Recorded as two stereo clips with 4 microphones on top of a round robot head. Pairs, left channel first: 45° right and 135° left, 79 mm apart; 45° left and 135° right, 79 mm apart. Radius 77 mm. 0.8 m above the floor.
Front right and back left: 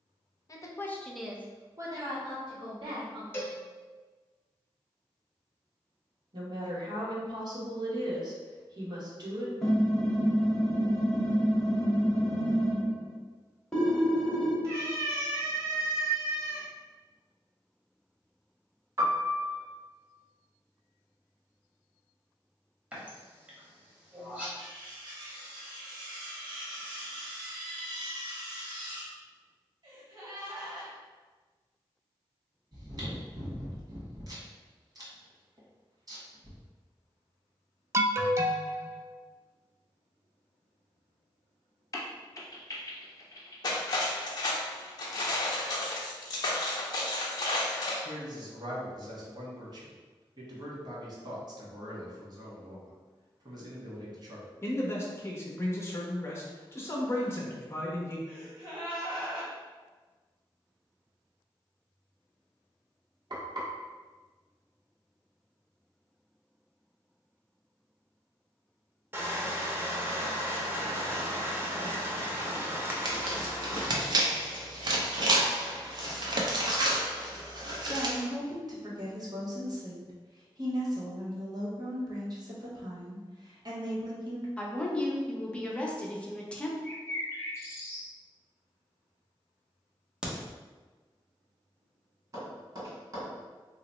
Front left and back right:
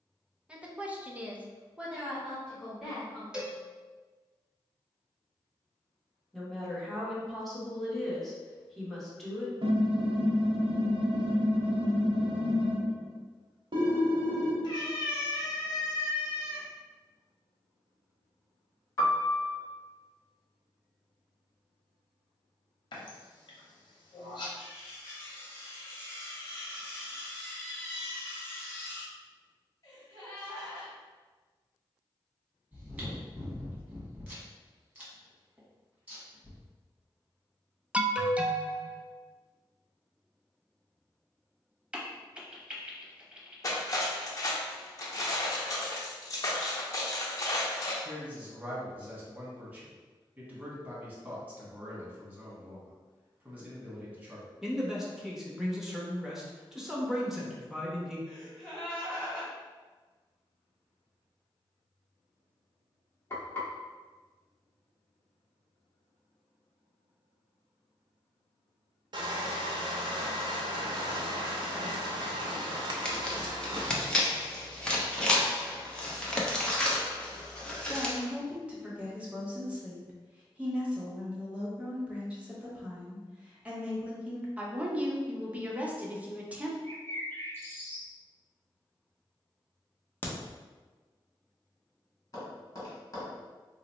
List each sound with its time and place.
0.5 s a woman speaking: 65° right, 0.8 m; by 3.2 s 140° left, 1.6 m
3.3 s a cowbell: 70° right, 1.1 m
6.3 s a woman speaking: 135° left, 1.1 m
9.6 s typing on a keyboard: 125° right, 0.8 m
14.6 s a cat meowing: 85° left, 0.6 m
19.0 s a piano: 90° left, 1.8 m
22.9 s a running tap: 65° left, 0.9 m
24.6 s cutlery clinking: 100° left, 0.9 m
29.8 s a gasp: 100° left, 1.7 m
32.7 s chewing: 155° left, 1.4 m
37.9 s an alarm: 160° left, 0.5 m
41.9 s a crack: 65° right, 0.9 m
43.6 s cutlery clinking: 5° right, 0.6 m
48.0 s a man speaking: 155° left, 1.3 m
54.6 s a man speaking: 55° right, 0.8 m
58.3 s a gasp: 135° left, 1.8 m
63.3 s frying: 105° left, 1.1 m
69.1 s crushing: 160° right, 0.6 m
73.0 s tearing paper: 120° left, 0.8 m
77.9 s a woman speaking: 150° left, 1.2 m
84.6 s a woman speaking: 95° right, 0.7 m
86.8 s a bird: 5° right, 1.3 m
90.2 s a crack: 70° left, 0.8 m
92.3 s tapping: 95° left, 1.9 m